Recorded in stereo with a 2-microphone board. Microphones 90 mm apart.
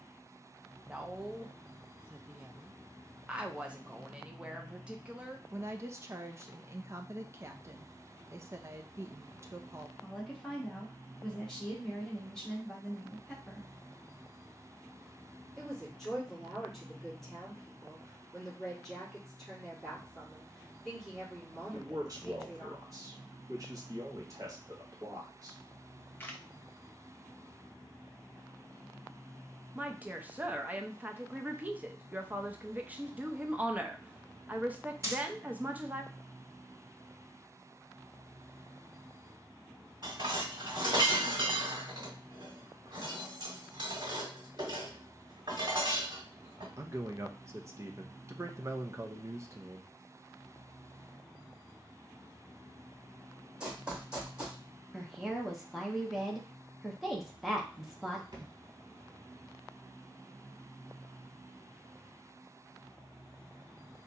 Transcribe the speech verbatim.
No, said the other. I wasn't going anywhere in particular. When I discharged an incompetent captain, they said I had beaten them to a pulp. All I could find out was that she had married an Englishman by the name of Hepburn. It was a joyful hour to the good town people when the red jackets turned their back from them, thinking every moment it works well for us, which is the only test that applies. My dear sir, I emphatically repeat it. Your father's convictions do him honor. I respect them as much as I... I'm going up, said Stephen, to break the melancholy news to him. Her hair was fiery red, her face fat and spot.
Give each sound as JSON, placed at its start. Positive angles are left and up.
{"t": 0.9, "sound": "a woman speaking", "side_deg": -10, "distance_m": 0.6}
{"t": 5.5, "sound": "a woman speaking", "side_deg": -30, "distance_m": 0.5}
{"t": 10.0, "sound": "a woman speaking", "side_deg": 10, "distance_m": 1.7}
{"t": 15.6, "sound": "a woman speaking", "side_deg": 5, "distance_m": 2.0}
{"t": 21.7, "sound": "a man speaking", "side_deg": -40, "distance_m": 1.2}
{"t": 26.2, "sound": "a camera shutter", "side_deg": 20, "distance_m": 0.6}
{"t": 29.8, "sound": "a woman speaking", "side_deg": -20, "distance_m": 0.5}
{"t": 35.0, "sound": "a dropped coin", "side_deg": -35, "distance_m": 1.2}
{"t": 40.0, "sound": "dishes clattering", "side_deg": -60, "distance_m": 1.5}
{"t": 46.8, "sound": "a man speaking", "side_deg": -30, "distance_m": 0.6}
{"t": 53.6, "sound": "running footsteps", "side_deg": -10, "distance_m": 2.0}
{"t": 54.9, "sound": "a woman speaking", "side_deg": 0, "distance_m": 0.9}
{"t": 58.3, "sound": "a thud", "side_deg": -55, "distance_m": 1.2}